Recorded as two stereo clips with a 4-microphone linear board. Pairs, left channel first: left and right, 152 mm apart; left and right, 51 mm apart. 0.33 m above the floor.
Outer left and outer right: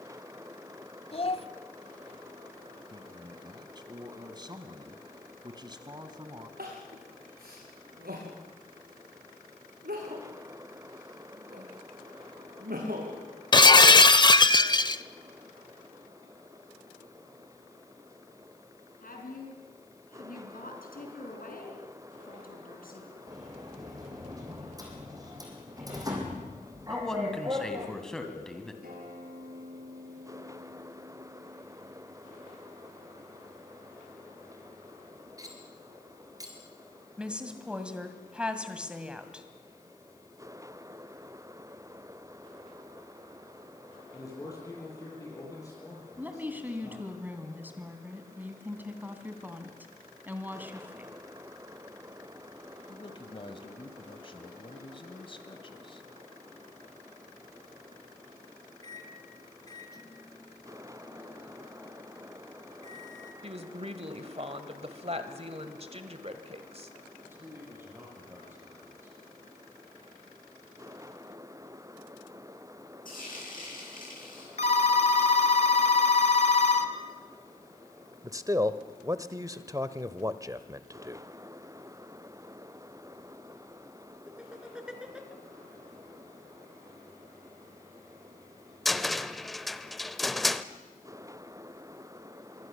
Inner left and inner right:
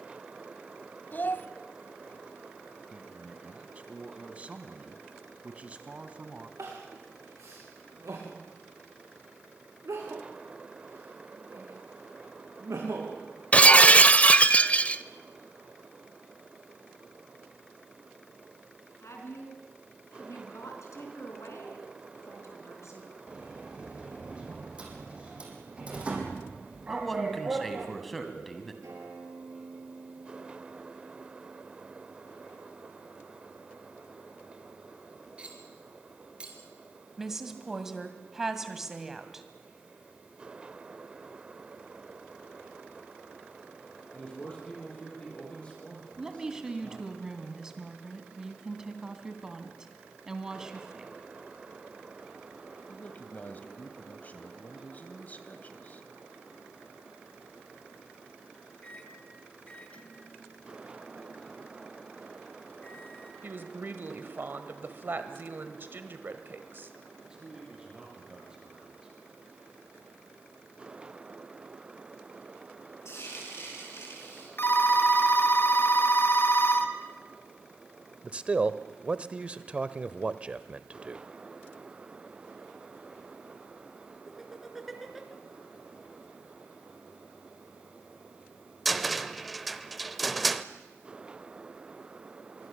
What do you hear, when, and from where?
1.1 s a child speaking: 40° left (ahead or behind), 1.3 m
2.9 s a man speaking: 30° right (ahead or behind), 2 m
6.6 s crying: 80° right, 5.5 m
13.5 s breaking glass: 30° left (ahead or behind), 0.6 m
19.0 s a woman speaking: 70° left (ahead or behind), 4.5 m
23.3 s a sliding door: 25° right (ahead or behind), 4.5 m
26.9 s a man speaking: 5° left (ahead or behind), 2.5 m
28.8 s a guitar: 80° right, 6 m
35.4 s cutlery clinking: 25° right (ahead or behind), 3.5 m
37.2 s a woman speaking: 5° right (ahead or behind), 2 m
44.1 s a man speaking: 25° left (ahead or behind), 7.5 m
46.2 s a woman speaking: 15° right (ahead or behind), 2.5 m
52.9 s a man speaking: 35° left (ahead or behind), 2.0 m
58.8 s a microwave: 25° left (ahead or behind), 1.6 m
63.4 s a woman speaking: 45° right (ahead or behind), 1.5 m
67.2 s a man speaking: 15° right (ahead or behind), 8 m
73.0 s frying: 65° left (ahead or behind), 9 m
74.6 s a phone ringing: 45° left (ahead or behind), 1.4 m
78.2 s a man speaking: 25° right (ahead or behind), 0.9 m
84.3 s laughter: 5° right (ahead or behind), 3.5 m
88.8 s a cupboard door: centre (ahead or behind), 0.8 m